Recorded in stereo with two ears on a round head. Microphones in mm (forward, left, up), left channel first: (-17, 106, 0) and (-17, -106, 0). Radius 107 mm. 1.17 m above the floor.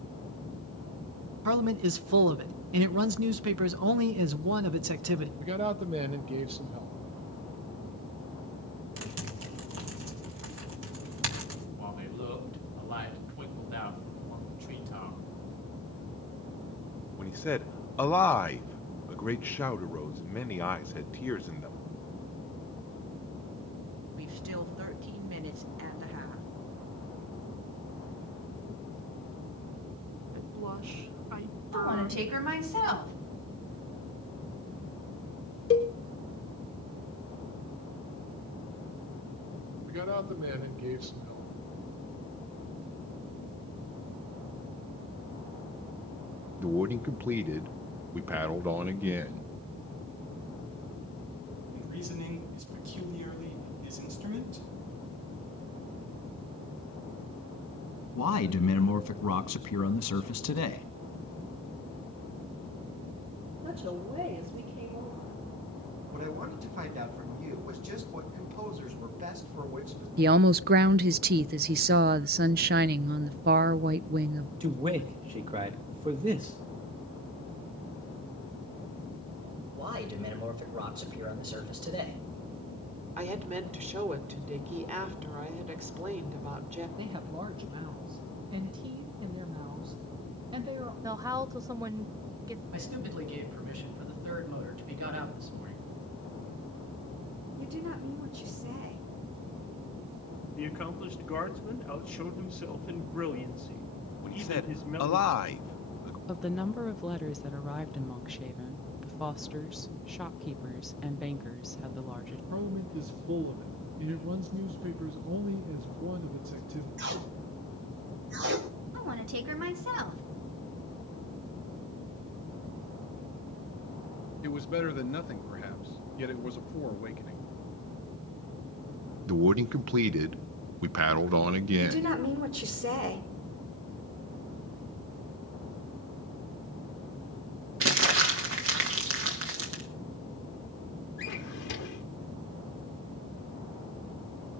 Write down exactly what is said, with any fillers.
Parliament is full of it, and it runs newspapers only as one of its activities. We got out the men and gave some help. While they looked, a light twinkled out from among the treetop. When he said, "Alive!" a great shout arose, and many eyes had tears in them. We've still thirteen minutes and a half. I blush. I burn. I want to take her myself. We got out the men and gave some help. The wooding completed, we paddled on again. And reasoning is peculiarly his instrument. Why do metamorphic rocks appear on the surface today? Such a way as we came over. What I wanted to find out from you was just what composers were best for which... He almost ground his teeth as he saw the sun shining on the far white wing of... To wait, she cried, for this. Why do metamorphic rocks appear on the surface today? I had meant to show it to Dickie after I had explained about Jeff. They have large mouths, and teeth in their mouths, and they are... They'll howl till someone gets... I stupidly gave permission for the third motor to be got out this morning. You do not mean what you say. The accomplished guardsman outshowed himself in brilliancy. When he said, his alive! Of the number of letters that arrived in Monkshaven, the Fosters, shopkeepers, and bankers had the largest. Parliament is full of it, and it runs newspapers only as one of its activities. I want to take her myself. It was better than nothing, perhaps, yet it was a poor awakening. The wooding completed, we paddled on again. You do not mean what you say.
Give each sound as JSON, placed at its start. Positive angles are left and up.
{"t": 1.4, "sound": "a man speaking", "side_deg": -65, "distance_m": 1.1}
{"t": 5.4, "sound": "a man speaking", "side_deg": -25, "distance_m": 1.2}
{"t": 9.0, "sound": "typing on a keyboard", "side_deg": -65, "distance_m": 3.5}
{"t": 11.8, "sound": "a man speaking", "side_deg": -85, "distance_m": 6.0}
{"t": 17.2, "sound": "a man speaking", "side_deg": 10, "distance_m": 0.6}
{"t": 24.1, "sound": "a woman speaking", "side_deg": -55, "distance_m": 1.8}
{"t": 30.3, "sound": "a woman speaking", "side_deg": -85, "distance_m": 1.4}
{"t": 31.7, "sound": "a woman speaking", "side_deg": -85, "distance_m": 8.5}
{"t": 35.7, "sound": "a cowbell", "side_deg": 20, "distance_m": 4.0}
{"t": 39.9, "sound": "a man speaking", "side_deg": -80, "distance_m": 3.0}
{"t": 46.6, "sound": "a man speaking", "side_deg": -10, "distance_m": 0.7}
{"t": 51.7, "sound": "a man speaking", "side_deg": -80, "distance_m": 8.5}
{"t": 58.1, "sound": "a man speaking", "side_deg": 60, "distance_m": 1.6}
{"t": 63.6, "sound": "a woman speaking", "side_deg": -25, "distance_m": 4.5}
{"t": 66.1, "sound": "a man speaking", "side_deg": -35, "distance_m": 5.5}
{"t": 70.2, "sound": "a woman speaking", "side_deg": -40, "distance_m": 0.6}
{"t": 74.6, "sound": "a man speaking", "side_deg": -25, "distance_m": 1.2}
{"t": 79.8, "sound": "a man speaking", "side_deg": -20, "distance_m": 6.5}
{"t": 83.2, "sound": "a woman speaking", "side_deg": -30, "distance_m": 3.5}
{"t": 87.0, "sound": "a woman speaking", "side_deg": -20, "distance_m": 1.2}
{"t": 91.0, "sound": "a woman speaking", "side_deg": -15, "distance_m": 1.0}
{"t": 92.7, "sound": "a man speaking", "side_deg": -65, "distance_m": 6.5}
{"t": 97.6, "sound": "a woman speaking", "side_deg": -50, "distance_m": 4.0}
{"t": 100.5, "sound": "a man speaking", "side_deg": 5, "distance_m": 2.5}
{"t": 104.2, "sound": "a man speaking", "side_deg": 80, "distance_m": 0.6}
{"t": 106.3, "sound": "a woman speaking", "side_deg": 0, "distance_m": 0.7}
{"t": 112.5, "sound": "a man speaking", "side_deg": -65, "distance_m": 1.4}
{"t": 117.0, "sound": "tape being pulled", "side_deg": -50, "distance_m": 2.5}
{"t": 118.9, "sound": "a woman speaking", "side_deg": -60, "distance_m": 2.5}
{"t": 124.4, "sound": "a man speaking", "side_deg": 40, "distance_m": 1.0}
{"t": 129.3, "sound": "a man speaking", "side_deg": -70, "distance_m": 0.8}
{"t": 131.8, "sound": "a woman speaking", "side_deg": -60, "distance_m": 4.0}
{"t": 137.8, "sound": "crumpling", "side_deg": -65, "distance_m": 3.0}
{"t": 141.2, "sound": "a drawer", "side_deg": 50, "distance_m": 1.4}